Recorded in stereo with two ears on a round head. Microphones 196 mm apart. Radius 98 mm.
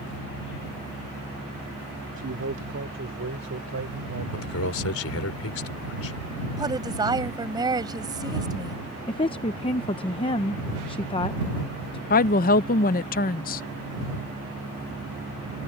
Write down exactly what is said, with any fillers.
But the girl said she had her peaks to watch. What a desire for marriage has seized me. If it to be painful to him, she thought, pride will help him when it turns.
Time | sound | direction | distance
2.2 | a man speaking | 55° right (ahead or behind) | ?
4.3 | a man speaking | 70° left (ahead or behind) | ?
6.6 | a woman speaking | 20° right (ahead or behind) | ?
9.1 | a woman speaking | 25° left (ahead or behind) | ?
12.1 | a woman speaking | 40° left (ahead or behind) | ?